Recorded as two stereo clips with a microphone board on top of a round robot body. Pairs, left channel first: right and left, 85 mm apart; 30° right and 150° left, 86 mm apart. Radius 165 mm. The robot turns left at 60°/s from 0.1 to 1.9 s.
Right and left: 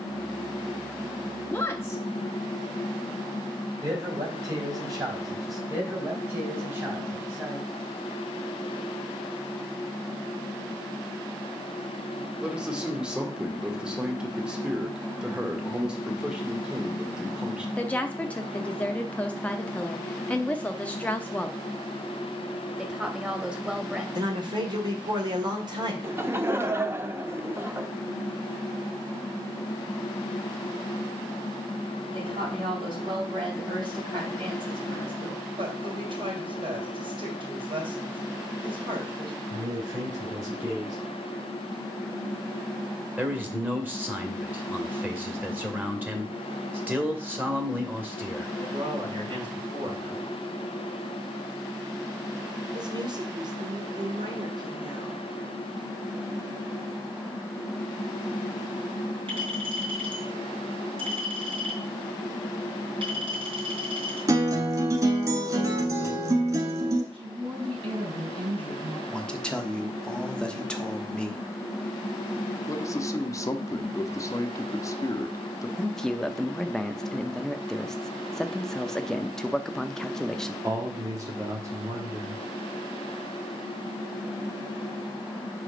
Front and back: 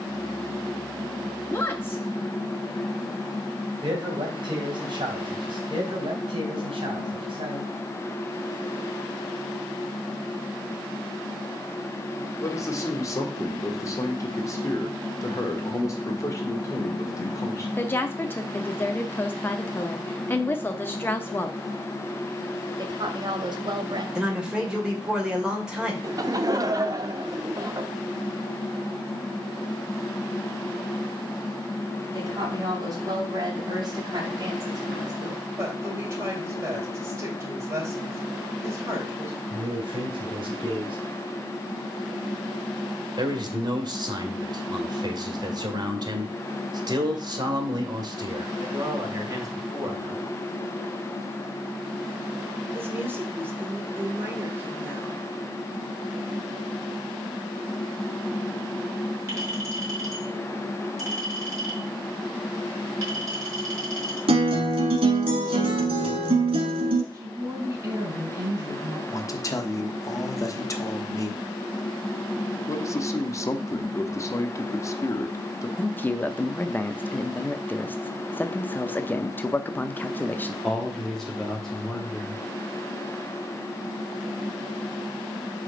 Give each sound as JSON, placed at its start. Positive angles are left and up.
{"t": 1.5, "sound": "a woman speaking", "azimuth_deg": -50, "distance_m": 1.0}
{"t": 3.8, "sound": "a man speaking", "azimuth_deg": 130, "distance_m": 3.0}
{"t": 5.7, "sound": "a man speaking", "azimuth_deg": 155, "distance_m": 2.5}
{"t": 12.4, "sound": "a man speaking", "azimuth_deg": 10, "distance_m": 1.9}
{"t": 17.8, "sound": "a woman speaking", "azimuth_deg": -45, "distance_m": 0.9}
{"t": 22.8, "sound": "a woman speaking", "azimuth_deg": 165, "distance_m": 1.6}
{"t": 24.1, "sound": "a man speaking", "azimuth_deg": 70, "distance_m": 2.5}
{"t": 26.0, "sound": "laughter", "azimuth_deg": 140, "distance_m": 1.1}
{"t": 32.1, "sound": "a woman speaking", "azimuth_deg": 105, "distance_m": 3.0}
{"t": 35.6, "sound": "a woman speaking", "azimuth_deg": 95, "distance_m": 4.0}
{"t": 39.5, "sound": "a man speaking", "azimuth_deg": 140, "distance_m": 3.0}
{"t": 43.2, "sound": "a man speaking", "azimuth_deg": 155, "distance_m": 1.9}
{"t": 48.6, "sound": "a man speaking", "azimuth_deg": 100, "distance_m": 3.5}
{"t": 52.7, "sound": "a woman speaking", "azimuth_deg": 90, "distance_m": 1.9}
{"t": 59.3, "sound": "a clink", "azimuth_deg": 95, "distance_m": 3.5}
{"t": 64.3, "sound": "a guitar", "azimuth_deg": 145, "distance_m": 1.0}
{"t": 67.1, "sound": "a woman speaking", "azimuth_deg": 95, "distance_m": 4.0}
{"t": 69.1, "sound": "a man speaking", "azimuth_deg": -20, "distance_m": 1.3}
{"t": 72.7, "sound": "a man speaking", "azimuth_deg": -60, "distance_m": 1.0}
{"t": 75.8, "sound": "a man speaking", "azimuth_deg": -20, "distance_m": 0.8}
{"t": 80.6, "sound": "a man speaking", "azimuth_deg": 55, "distance_m": 1.5}